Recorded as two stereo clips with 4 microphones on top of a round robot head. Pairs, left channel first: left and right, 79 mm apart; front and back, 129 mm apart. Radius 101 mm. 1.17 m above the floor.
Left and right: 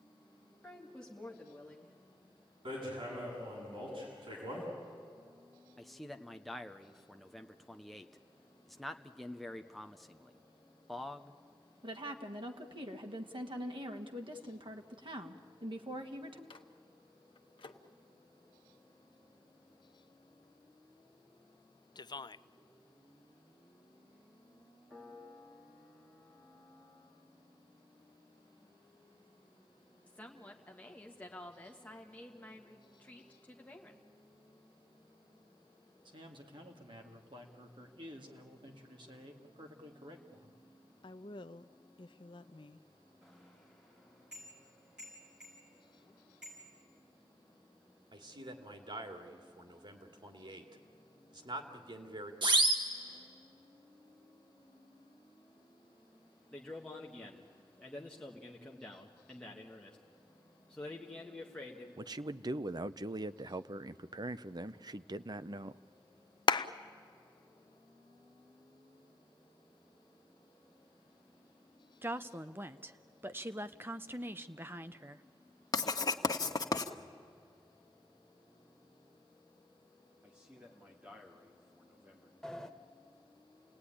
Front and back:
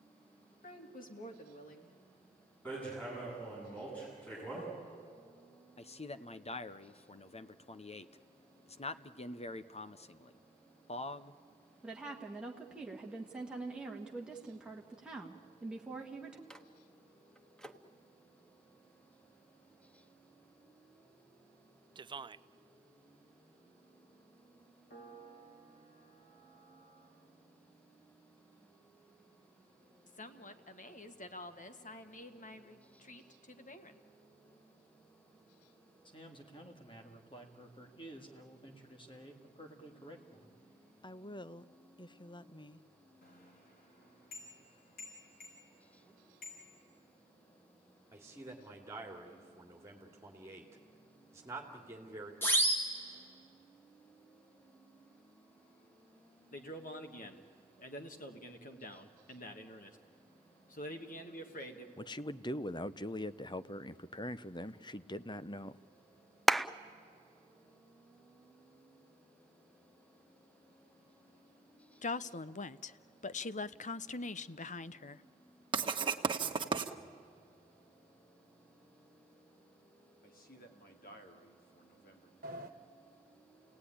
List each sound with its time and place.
0.6 s a woman speaking: 10° left, 3 m
2.6 s hammering: 80° right, 8 m
5.8 s a man speaking: 5° left, 0.7 m
11.8 s a woman speaking: 95° right, 1.6 m
16.5 s a microwave: 85° left, 1.2 m
21.9 s a man speaking: 125° left, 0.6 m
24.9 s a piano: 5° right, 4 m
30.1 s a woman speaking: 15° left, 1.7 m
36.0 s a man speaking: 60° right, 2 m
41.0 s a woman speaking: 55° left, 0.6 m
43.2 s a bicycle bell: 5° right, 5.5 m
48.1 s a man speaking: 110° right, 2.5 m
52.4 s a siren: 75° right, 2.5 m
56.5 s a man speaking: 10° left, 1.4 m
62.0 s a man speaking: 55° right, 0.5 m
66.5 s a clap: 90° left, 0.7 m
72.0 s a woman speaking: 25° right, 0.5 m
75.7 s writing: 125° left, 1.2 m
80.2 s a man speaking: 15° right, 2.5 m
82.4 s a sliding door: 170° left, 1.4 m